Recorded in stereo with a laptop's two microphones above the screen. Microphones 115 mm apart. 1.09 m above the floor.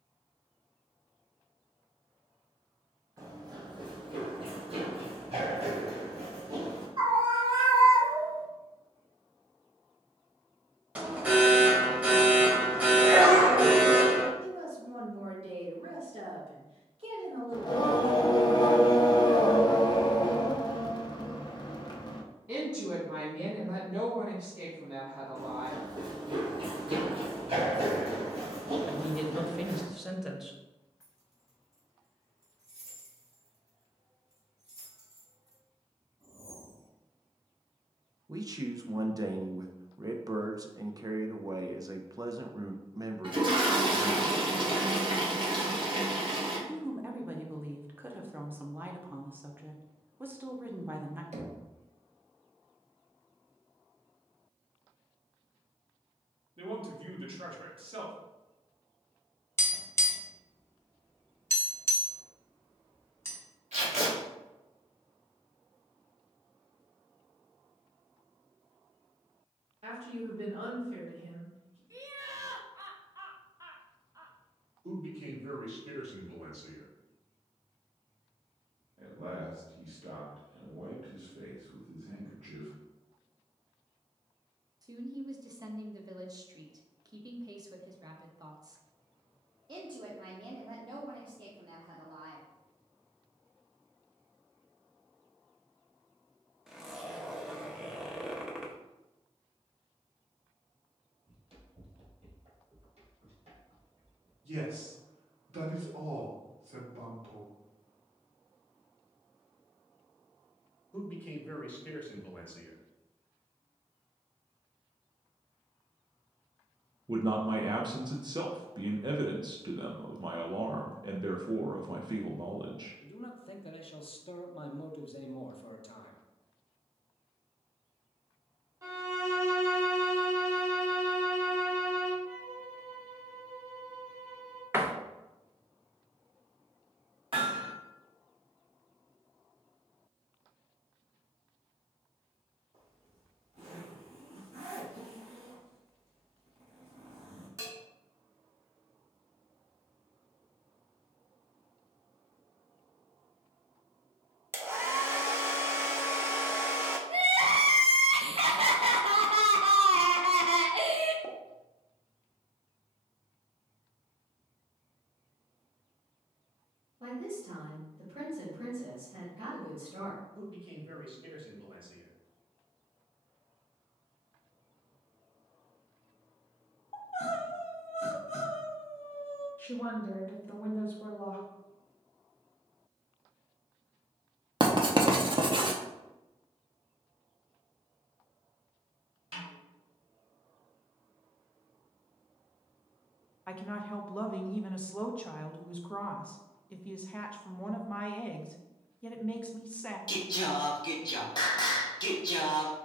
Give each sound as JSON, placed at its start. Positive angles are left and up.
{"t": 3.2, "sound": "running footsteps", "side_deg": -30, "distance_m": 1.6}
{"t": 7.0, "sound": "a scream", "side_deg": -45, "distance_m": 1.7}
{"t": 10.9, "sound": "an alarm", "side_deg": -15, "distance_m": 0.6}
{"t": 14.4, "sound": "a woman speaking", "side_deg": -65, "distance_m": 1.5}
{"t": 17.5, "sound": "singing", "side_deg": 40, "distance_m": 0.7}
{"t": 22.5, "sound": "a woman speaking", "side_deg": -30, "distance_m": 1.0}
{"t": 25.4, "sound": "running footsteps", "side_deg": -25, "distance_m": 1.3}
{"t": 28.9, "sound": "a woman speaking", "side_deg": -5, "distance_m": 0.6}
{"t": 31.0, "sound": "keys jangling", "side_deg": -80, "distance_m": 1.5}
{"t": 36.2, "sound": "a whoosh", "side_deg": -60, "distance_m": 1.9}
{"t": 38.3, "sound": "a man speaking", "side_deg": -30, "distance_m": 0.5}
{"t": 43.2, "sound": "a toilet flushing", "side_deg": -45, "distance_m": 0.9}
{"t": 46.7, "sound": "a woman speaking", "side_deg": -20, "distance_m": 0.5}
{"t": 51.3, "sound": "knocking", "side_deg": -80, "distance_m": 0.8}
{"t": 56.6, "sound": "a man speaking", "side_deg": -55, "distance_m": 1.2}
{"t": 59.6, "sound": "tapping", "side_deg": 25, "distance_m": 1.1}
{"t": 63.7, "sound": "tape being pulled", "side_deg": -85, "distance_m": 1.9}
{"t": 69.8, "sound": "a woman speaking", "side_deg": -70, "distance_m": 1.7}
{"t": 71.9, "sound": "laughter", "side_deg": -30, "distance_m": 0.7}
{"t": 74.8, "sound": "a man speaking", "side_deg": -85, "distance_m": 2.0}
{"t": 79.0, "sound": "a man speaking", "side_deg": -75, "distance_m": 1.0}
{"t": 84.8, "sound": "a woman speaking", "side_deg": -35, "distance_m": 0.9}
{"t": 89.7, "sound": "a woman speaking", "side_deg": -45, "distance_m": 0.5}
{"t": 96.7, "sound": "a zipper", "side_deg": -5, "distance_m": 0.8}
{"t": 101.3, "sound": "running footsteps", "side_deg": -55, "distance_m": 1.9}
{"t": 104.4, "sound": "a man speaking", "side_deg": -75, "distance_m": 1.7}
{"t": 110.9, "sound": "a man speaking", "side_deg": 15, "distance_m": 1.3}
{"t": 117.1, "sound": "a man speaking", "side_deg": -40, "distance_m": 0.6}
{"t": 123.0, "sound": "a man speaking", "side_deg": 55, "distance_m": 0.6}
{"t": 128.8, "sound": "a violin", "side_deg": -30, "distance_m": 0.9}
{"t": 132.2, "sound": "a violin", "side_deg": -55, "distance_m": 1.6}
{"t": 134.7, "sound": "a door slam", "side_deg": -20, "distance_m": 0.7}
{"t": 137.3, "sound": "hammering", "side_deg": -50, "distance_m": 1.2}
{"t": 142.7, "sound": "a zipper", "side_deg": -75, "distance_m": 1.6}
{"t": 147.6, "sound": "a bell", "side_deg": -25, "distance_m": 0.7}
{"t": 154.5, "sound": "a hair dryer", "side_deg": -20, "distance_m": 0.7}
{"t": 157.1, "sound": "crying", "side_deg": -55, "distance_m": 0.5}
{"t": 161.2, "sound": "a pop", "side_deg": 25, "distance_m": 0.8}
{"t": 167.0, "sound": "a woman speaking", "side_deg": -55, "distance_m": 1.6}
{"t": 170.3, "sound": "a man speaking", "side_deg": -50, "distance_m": 1.2}
{"t": 176.9, "sound": "crying", "side_deg": 80, "distance_m": 0.6}
{"t": 179.6, "sound": "a woman speaking", "side_deg": 15, "distance_m": 0.8}
{"t": 184.6, "sound": "writing", "side_deg": -45, "distance_m": 0.6}
{"t": 189.3, "sound": "a snare drum", "side_deg": -55, "distance_m": 1.8}
{"t": 193.5, "sound": "a woman speaking", "side_deg": 10, "distance_m": 0.7}
{"t": 200.1, "sound": "singing", "side_deg": 40, "distance_m": 0.7}